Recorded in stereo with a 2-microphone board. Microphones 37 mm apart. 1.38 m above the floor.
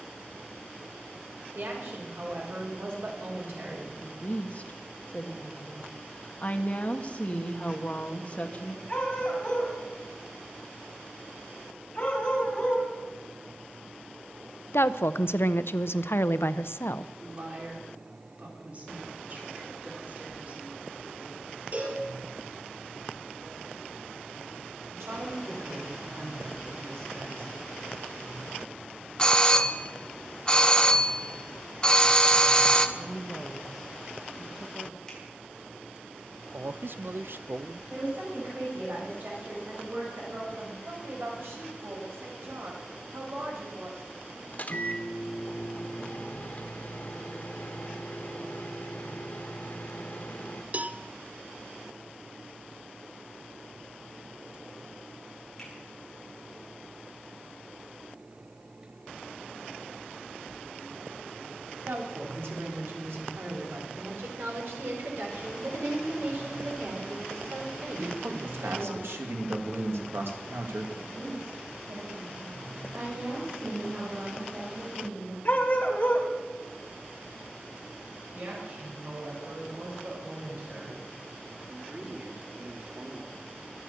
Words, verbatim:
The action, however, was but momentary. "At least," said the angel, "I now see how wrong such an Doubtful, considering that she was entirely by herself. Liar. Welcome so much. The child quickly unfolded his fancy. He rose. He took over all his mother's scolding. There was something crazy about his gestures and the words that broke them. Something about the sheepfold of Saint John. How large it was. Doubtful, considering that she was entirely by herself. She acknowledged the introduction with an inclination to the head which was so faint. The important task of shooting the balloons across the counter. At least, said the angel, I now see how wrong such an idiot. The action, however, was but momentary. Breathe, you fool.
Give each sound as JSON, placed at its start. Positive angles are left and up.
{"t": 1.6, "sound": "a woman speaking", "side_deg": -75, "distance_m": 5.5}
{"t": 4.0, "sound": "a woman speaking", "side_deg": 35, "distance_m": 1.7}
{"t": 8.9, "sound": "a dog barking", "side_deg": 20, "distance_m": 4.5}
{"t": 14.7, "sound": "a woman speaking", "side_deg": 85, "distance_m": 0.6}
{"t": 17.2, "sound": "a woman speaking", "side_deg": -40, "distance_m": 3.5}
{"t": 21.7, "sound": "a cowbell", "side_deg": -40, "distance_m": 5.0}
{"t": 24.9, "sound": "a man speaking", "side_deg": -85, "distance_m": 5.0}
{"t": 29.2, "sound": "a doorbell", "side_deg": 20, "distance_m": 1.0}
{"t": 33.0, "sound": "a woman speaking", "side_deg": 5, "distance_m": 1.1}
{"t": 35.1, "sound": "a finger snap", "side_deg": 10, "distance_m": 5.5}
{"t": 36.5, "sound": "a man speaking", "side_deg": -65, "distance_m": 0.5}
{"t": 37.9, "sound": "a woman speaking", "side_deg": -50, "distance_m": 6.5}
{"t": 40.8, "sound": "a woman speaking", "side_deg": -75, "distance_m": 6.0}
{"t": 44.5, "sound": "a microwave", "side_deg": 45, "distance_m": 1.1}
{"t": 50.7, "sound": "a cowbell", "side_deg": -35, "distance_m": 0.5}
{"t": 55.6, "sound": "a finger snap", "side_deg": 5, "distance_m": 9.5}
{"t": 61.8, "sound": "a woman speaking", "side_deg": -75, "distance_m": 3.5}
{"t": 64.0, "sound": "a woman speaking", "side_deg": -75, "distance_m": 4.0}
{"t": 68.0, "sound": "a man speaking", "side_deg": -80, "distance_m": 2.5}
{"t": 71.0, "sound": "a woman speaking", "side_deg": -80, "distance_m": 6.5}
{"t": 75.5, "sound": "a dog barking", "side_deg": 40, "distance_m": 2.5}
{"t": 78.3, "sound": "a woman speaking", "side_deg": -70, "distance_m": 5.5}
{"t": 81.7, "sound": "a man speaking", "side_deg": -50, "distance_m": 3.5}